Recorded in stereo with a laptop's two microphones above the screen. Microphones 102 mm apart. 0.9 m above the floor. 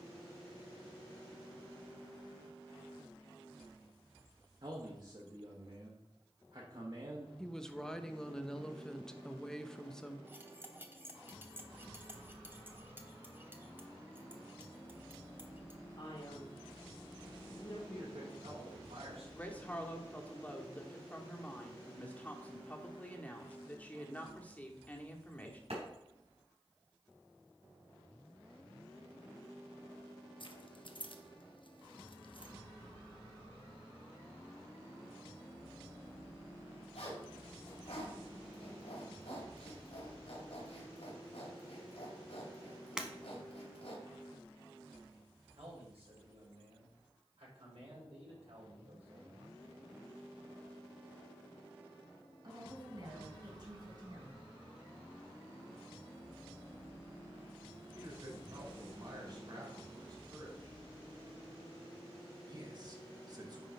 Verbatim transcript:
"Tell me," said the young man. "I command." He was riding on an elephant away from some... I am... Grace Harlow felt a load lifted from her mind when Miz Thompson publicly announced that she had not received any information. "Tell me," said the young man. "I command thee to tell me those things." A little from now, eighteen fifty-nine. Peter couldn't help but admire Scrapple for his courage. "Yes," said Scrapple.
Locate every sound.
4.6 s a man speaking: 55° right (ahead or behind), 1.2 m
7.4 s a woman speaking: 5° left (ahead or behind), 0.9 m
10.3 s cutlery clinking: 20° right (ahead or behind), 1.1 m
16.0 s a man speaking: 40° left (ahead or behind), 2.5 m
17.9 s a man speaking: 80° right, 3 m
19.4 s a woman speaking: 15° left (ahead or behind), 1.7 m
25.7 s a clap: 90° right, 4 m
30.4 s keys jangling: 55° left (ahead or behind), 0.8 m
37.0 s a zipper: 80° left, 3 m
43.0 s breaking glass: 5° right (ahead or behind), 0.8 m
45.6 s a man speaking: 70° right (ahead or behind), 4.5 m
52.4 s a woman speaking: 45° right (ahead or behind), 4.5 m
57.9 s a man speaking: 45° right (ahead or behind), 4 m
62.5 s a man speaking: 45° right (ahead or behind), 1.3 m